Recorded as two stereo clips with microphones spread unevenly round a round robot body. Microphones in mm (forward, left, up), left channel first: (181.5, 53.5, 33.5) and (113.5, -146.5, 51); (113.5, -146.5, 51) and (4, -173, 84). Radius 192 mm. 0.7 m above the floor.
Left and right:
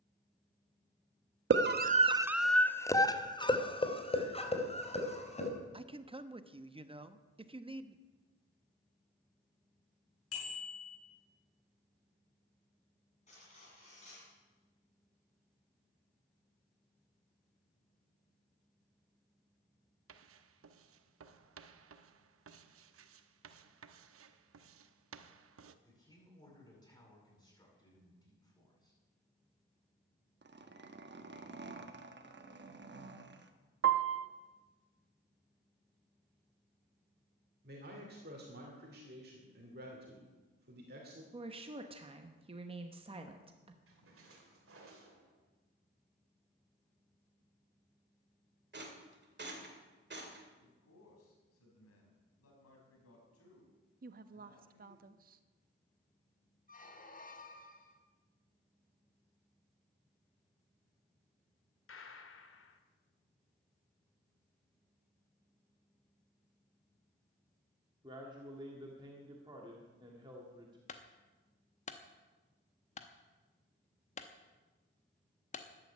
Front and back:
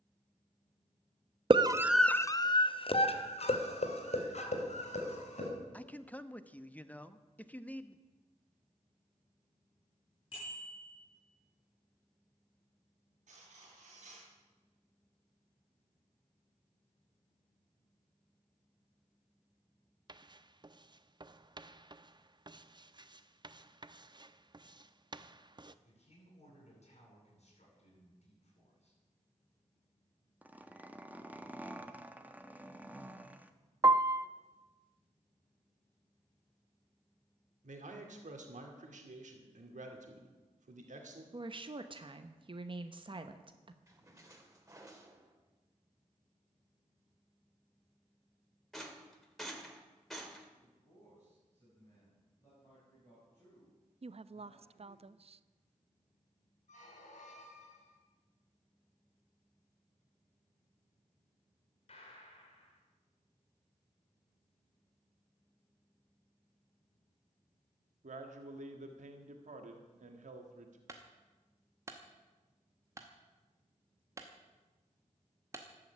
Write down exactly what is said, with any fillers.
I can come with you, you know, if you need. The king ordered a tower constructed in deep forest. May I express my appreciation and gratitude for the excellent. For a short time, he remained silent. Of course, said the man. That might be got too. You have lost, Baldos. Gradually the pain departed and health returned.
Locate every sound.
1.5 s a scream: 115° right, 1.0 m; by 5.5 s 10° left, 5 m
5.7 s a man speaking: 45° right, 1.1 m
10.3 s a bicycle bell: 70° left, 6 m
13.3 s cutlery clinking: 145° left, 3.5 m
20.1 s writing: 105° right, 0.9 m
25.9 s a man speaking: straight ahead, 9 m
30.4 s a zipper: 80° right, 1.4 m
33.8 s a piano: 95° right, 0.8 m
37.6 s a man speaking: 165° right, 2.5 m
41.3 s a woman speaking: 150° right, 1.0 m
43.9 s a splash: 100° right, 3 m
48.7 s a rattle: 70° right, 3 m
50.6 s a man speaking: 90° left, 4.5 m
54.0 s a woman speaking: 135° right, 0.6 m
56.7 s a squeak: 20° left, 2.5 m
61.9 s a gunshot: 55° left, 1.6 m
68.0 s a man speaking: 175° left, 1.4 m
70.9 s a clunk: 115° left, 0.7 m